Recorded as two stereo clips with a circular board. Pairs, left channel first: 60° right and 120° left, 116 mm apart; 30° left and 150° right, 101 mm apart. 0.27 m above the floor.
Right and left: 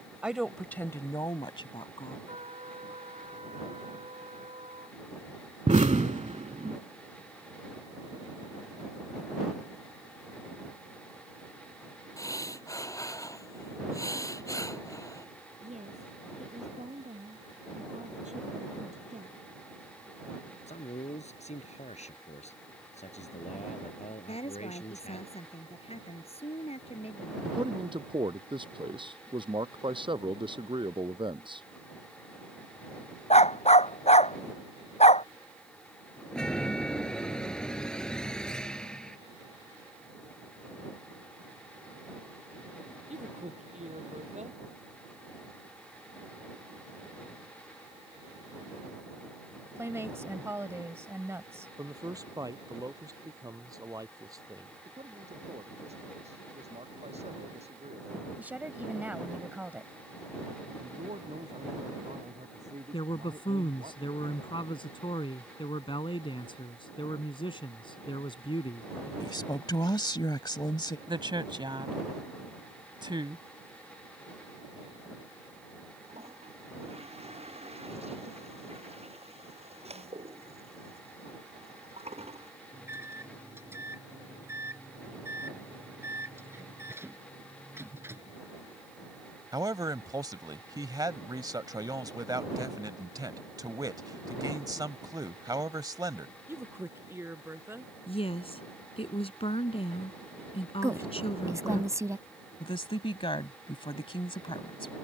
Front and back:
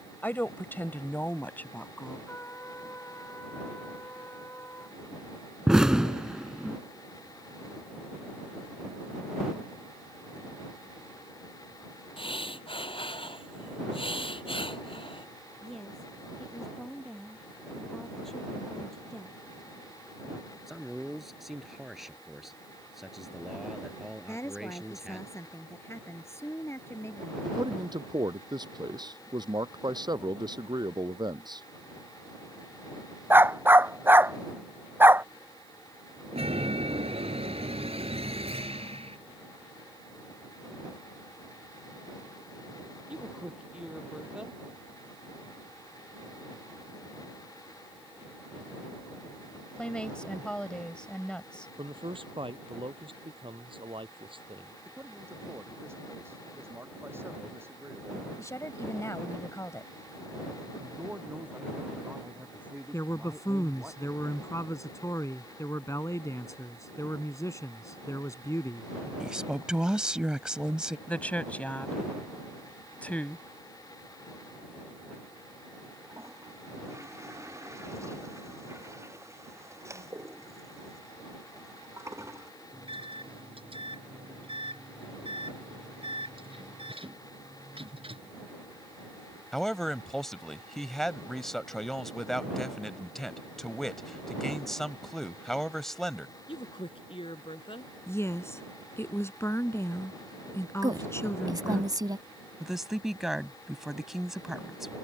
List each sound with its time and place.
0.2 s a woman speaking: 65° left; by 2.2 s 40° right
2.3 s a trumpet: 95° left
5.7 s an explosion: 125° left
12.2 s breathing: straight ahead
15.6 s a woman speaking: 115° left
20.7 s a man speaking: 60° right
24.3 s a woman speaking: 30° right
27.4 s a man speaking: 165° left
33.3 s a dog barking: 80° right
36.3 s a chime: 145° right
43.1 s a woman speaking: 130° left
49.8 s a woman speaking: 95° left
51.8 s a man speaking: straight behind
54.9 s a man speaking: 145° left
58.4 s a woman speaking: 55° left
60.8 s a man speaking: 135° left
62.9 s a man speaking: 25° right
69.2 s a woman speaking: 70° right
71.1 s a woman speaking: 100° left
76.0 s a toilet flushing: 150° left
82.7 s a microwave: 170° right
89.5 s a man speaking: 115° left
96.5 s a woman speaking: 55° left
98.1 s a woman speaking: 30° right
100.8 s a woman speaking: 175° left
102.6 s a woman speaking: 65° right